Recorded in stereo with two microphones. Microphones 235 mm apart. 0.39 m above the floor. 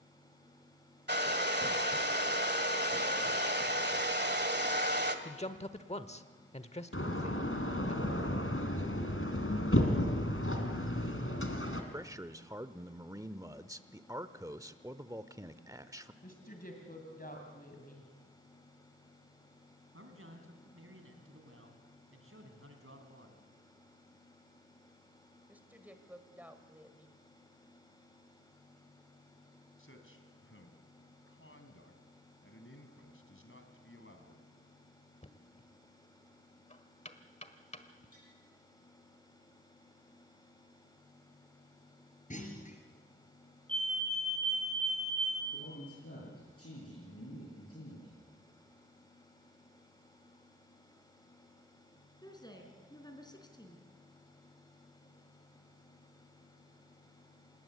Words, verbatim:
He jumped up at once and dressed quickly. Pressures harden the marine muds, the arkose, or the volcanic ash. Mister Dick looked doubtfully at me. Farmer John took the marionette to the well and showed him how to draw the water. Mister Dick looked doubtfully at me. Such um, conduct at an inquest is not to be allowed. Thursday, November sixteenth.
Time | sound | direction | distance
1.1 | a hair dryer | 45° right (ahead or behind) | 1.5 m
5.2 | a man speaking | 30° left (ahead or behind) | 1.0 m
6.9 | a door slam | 65° left (ahead or behind) | 2.5 m
11.9 | a man speaking | 15° right (ahead or behind) | 0.8 m
16.2 | a woman speaking | 40° left (ahead or behind) | 2.5 m
19.9 | a man speaking | 70° right (ahead or behind) | 3.5 m
25.5 | a woman speaking | 5° right (ahead or behind) | 1.9 m
29.8 | a man speaking | 65° left (ahead or behind) | 2.5 m
35.2 | knocking | 30° left (ahead or behind) | 1.4 m
38.1 | tapping | 80° right | 9.5 m
42.3 | a clunk | 35° left (ahead or behind) | 3.5 m
43.7 | a fire alarm | 35° left (ahead or behind) | 5.5 m
45.5 | a man speaking | 80° left | 7.5 m
52.2 | a woman speaking | 20° left (ahead or behind) | 3.5 m